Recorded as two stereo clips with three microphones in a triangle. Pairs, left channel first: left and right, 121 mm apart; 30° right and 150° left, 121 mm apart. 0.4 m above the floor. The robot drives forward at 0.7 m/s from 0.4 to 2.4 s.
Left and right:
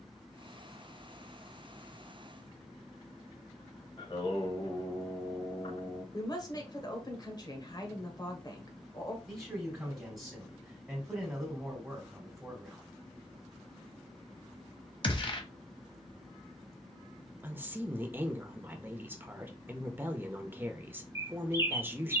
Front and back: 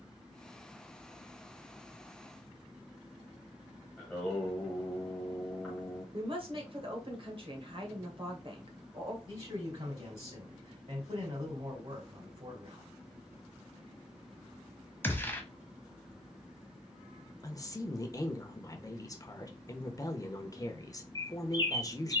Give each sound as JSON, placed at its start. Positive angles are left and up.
{"t": 4.0, "sound": "singing", "azimuth_deg": 55, "distance_m": 2.0}
{"t": 6.1, "sound": "a woman speaking", "azimuth_deg": 130, "distance_m": 1.4}
{"t": 9.3, "sound": "a man speaking", "azimuth_deg": -175, "distance_m": 2.5}
{"t": 15.0, "sound": "a gunshot", "azimuth_deg": 45, "distance_m": 0.9}
{"t": 17.4, "sound": "a woman speaking", "azimuth_deg": -35, "distance_m": 0.8}
{"t": 21.1, "sound": "a bird", "azimuth_deg": -40, "distance_m": 1.0}